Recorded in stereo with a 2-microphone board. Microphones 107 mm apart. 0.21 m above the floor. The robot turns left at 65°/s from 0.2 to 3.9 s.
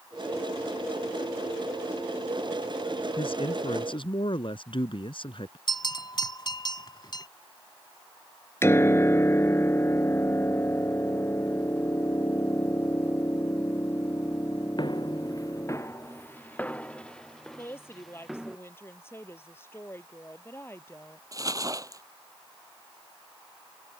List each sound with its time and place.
3.2 s a man speaking: 115° left; by 5.6 s 65° left
5.7 s a bell: 45° left (ahead or behind)
8.6 s a piano: 25° left (ahead or behind)
14.8 s footsteps: 45° left (ahead or behind); by 18.6 s centre (ahead or behind)
17.6 s a woman speaking: 20° left (ahead or behind)
21.3 s crumpling: 35° right (ahead or behind)